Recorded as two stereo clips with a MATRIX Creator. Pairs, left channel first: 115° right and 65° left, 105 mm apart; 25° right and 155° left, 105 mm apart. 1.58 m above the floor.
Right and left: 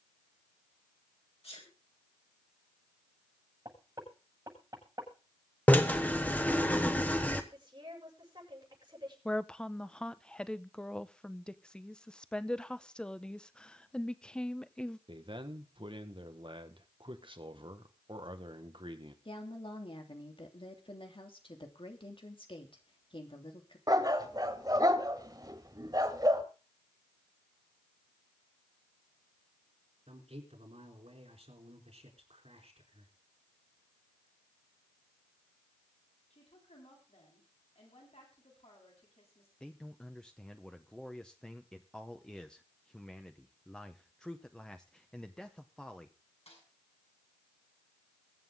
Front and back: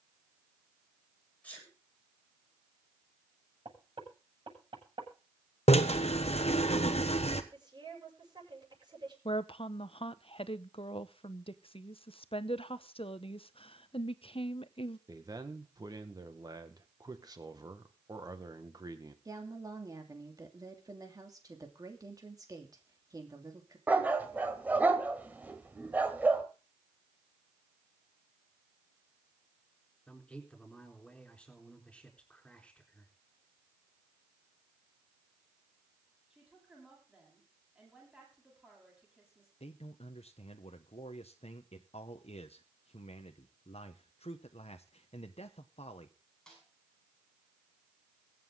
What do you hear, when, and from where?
1.4 s a sneeze: 100° right, 8.5 m
3.6 s knocking: 120° left, 8 m
5.7 s a drill: 35° right, 1.3 m
7.5 s a woman speaking: 115° left, 7.5 m
9.2 s a woman speaking: 30° right, 0.8 m
15.1 s a man speaking: 105° left, 1.7 m
19.2 s a woman speaking: 145° right, 3 m
23.9 s a dog barking: 90° left, 1.7 m
30.1 s a man speaking: 60° left, 4 m
36.3 s a woman speaking: 120° right, 10 m
39.6 s a man speaking: 30° right, 0.9 m
46.5 s a snare drum: 105° right, 7 m